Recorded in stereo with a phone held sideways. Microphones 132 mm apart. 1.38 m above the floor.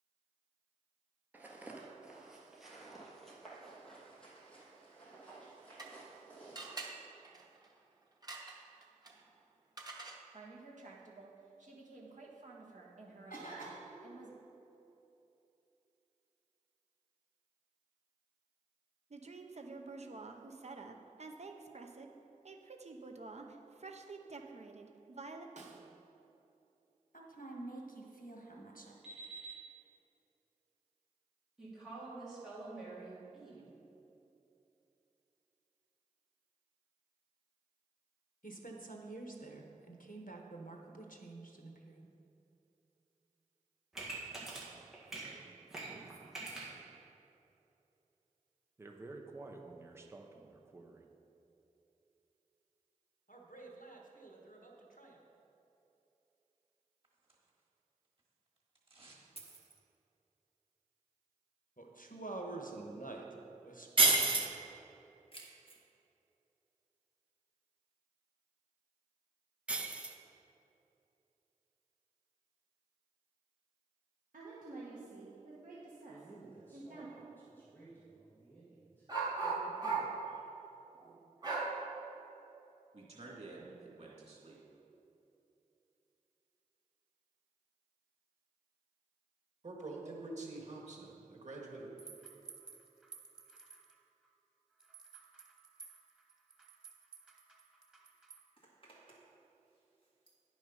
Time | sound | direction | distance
1.3 | footsteps | 15° right (ahead or behind) | 1.5 m
5.8 | dishes clattering | 30° right (ahead or behind) | 0.8 m
10.3 | a woman speaking | 60° right (ahead or behind) | 1.5 m
13.3 | a cough | 75° left (ahead or behind) | 2.5 m
19.1 | a woman speaking | 50° right (ahead or behind) | 0.7 m
25.6 | a snare drum | 55° right (ahead or behind) | 1.0 m
27.1 | a woman speaking | 90° left | 1.5 m
29.0 | an alarm clock | 5° right (ahead or behind) | 3.5 m
31.6 | a woman speaking | 5° right (ahead or behind) | 3.5 m
38.4 | a woman speaking | 80° left | 1.0 m
43.9 | a pop | 5° right (ahead or behind) | 1.8 m
48.8 | a man speaking | 20° right (ahead or behind) | 0.9 m
53.3 | a man speaking | 75° left (ahead or behind) | 1.3 m
57.0 | tearing paper | 40° right (ahead or behind) | 1.5 m
59.4 | a dropped coin | 45° left (ahead or behind) | 1.1 m
61.8 | a man speaking | 75° left (ahead or behind) | 0.9 m
64.0 | breaking glass | 40° right (ahead or behind) | 0.8 m
65.3 | keys jangling | 40° left (ahead or behind) | 1.2 m
69.7 | breaking glass | 10° right (ahead or behind) | 0.5 m
74.3 | a woman speaking | 75° right (ahead or behind) | 1.4 m
76.1 | a man speaking | 15° left (ahead or behind) | 1.7 m
79.1 | a dog barking | 30° right (ahead or behind) | 2.5 m
82.9 | a man speaking | 55° right (ahead or behind) | 2.5 m
89.6 | a man speaking | 60° right (ahead or behind) | 1.6 m
92.0 | a rattle | 5° right (ahead or behind) | 1.1 m
98.6 | a zipper | 40° left (ahead or behind) | 1.9 m